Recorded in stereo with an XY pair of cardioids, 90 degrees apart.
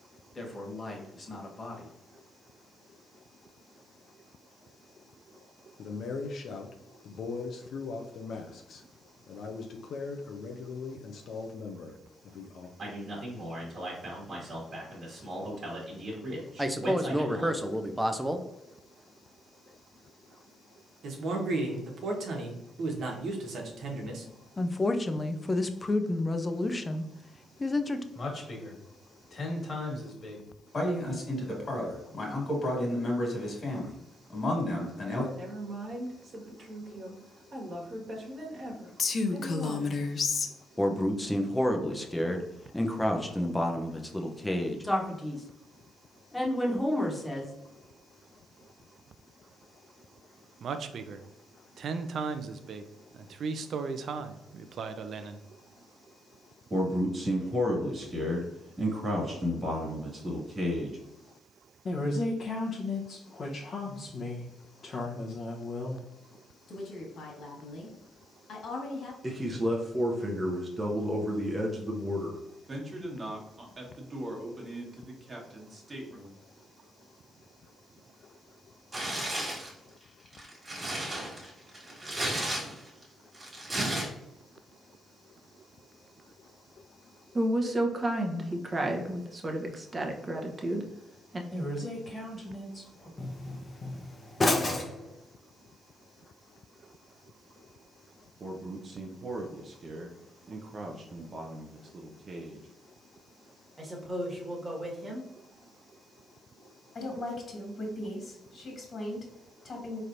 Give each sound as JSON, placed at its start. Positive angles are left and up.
{"t": 0.3, "sound": "a man speaking", "azimuth_deg": 25, "distance_m": 1.5}
{"t": 5.8, "sound": "a man speaking", "azimuth_deg": 65, "distance_m": 0.6}
{"t": 12.8, "sound": "a man speaking", "azimuth_deg": -45, "distance_m": 1.4}
{"t": 16.6, "sound": "a man speaking", "azimuth_deg": -5, "distance_m": 0.6}
{"t": 21.0, "sound": "a man speaking", "azimuth_deg": -70, "distance_m": 1.2}
{"t": 24.6, "sound": "a woman speaking", "azimuth_deg": 20, "distance_m": 0.5}
{"t": 28.1, "sound": "a man speaking", "azimuth_deg": 45, "distance_m": 1.7}
{"t": 30.7, "sound": "a man speaking", "azimuth_deg": 45, "distance_m": 1.8}
{"t": 35.4, "sound": "a woman speaking", "azimuth_deg": -50, "distance_m": 1.4}
{"t": 39.0, "sound": "a woman speaking", "azimuth_deg": 45, "distance_m": 0.7}
{"t": 40.8, "sound": "a man speaking", "azimuth_deg": 5, "distance_m": 0.7}
{"t": 44.8, "sound": "a man speaking", "azimuth_deg": 10, "distance_m": 1.2}
{"t": 50.6, "sound": "a man speaking", "azimuth_deg": -65, "distance_m": 0.5}
{"t": 56.7, "sound": "a man speaking", "azimuth_deg": -35, "distance_m": 1.9}
{"t": 61.9, "sound": "a woman speaking", "azimuth_deg": 50, "distance_m": 0.9}
{"t": 66.7, "sound": "a woman speaking", "azimuth_deg": 65, "distance_m": 1.6}
{"t": 69.2, "sound": "a man speaking", "azimuth_deg": -20, "distance_m": 0.8}
{"t": 72.7, "sound": "a man speaking", "azimuth_deg": -35, "distance_m": 1.4}
{"t": 78.9, "sound": "tearing paper", "azimuth_deg": -25, "distance_m": 1.7}
{"t": 87.3, "sound": "a woman speaking", "azimuth_deg": -30, "distance_m": 0.9}
{"t": 91.5, "sound": "a woman speaking", "azimuth_deg": 15, "distance_m": 1.4}
{"t": 93.2, "sound": "a pop", "azimuth_deg": 25, "distance_m": 0.8}
{"t": 98.4, "sound": "a man speaking", "azimuth_deg": -45, "distance_m": 0.6}
{"t": 103.8, "sound": "a woman speaking", "azimuth_deg": -20, "distance_m": 1.5}
{"t": 107.0, "sound": "a woman speaking", "azimuth_deg": 50, "distance_m": 2.0}